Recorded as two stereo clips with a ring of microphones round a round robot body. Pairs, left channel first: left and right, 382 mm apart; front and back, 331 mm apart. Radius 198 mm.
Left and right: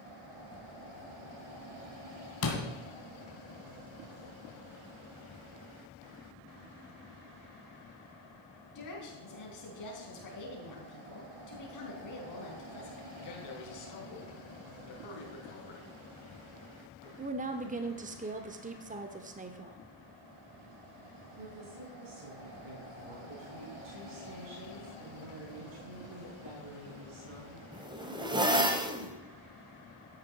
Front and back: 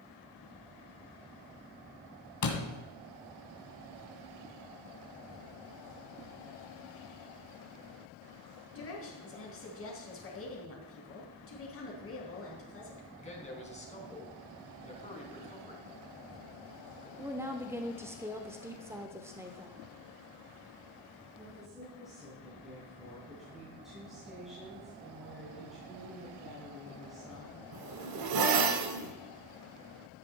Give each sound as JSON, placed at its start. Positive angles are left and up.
{"t": 2.4, "sound": "a door slam", "azimuth_deg": 35, "distance_m": 2.0}
{"t": 8.7, "sound": "a woman speaking", "azimuth_deg": 50, "distance_m": 4.0}
{"t": 13.2, "sound": "a man speaking", "azimuth_deg": 70, "distance_m": 3.5}
{"t": 17.2, "sound": "a woman speaking", "azimuth_deg": -110, "distance_m": 0.8}
{"t": 21.4, "sound": "a woman speaking", "azimuth_deg": -90, "distance_m": 3.5}
{"t": 27.7, "sound": "a zipper", "azimuth_deg": -170, "distance_m": 1.1}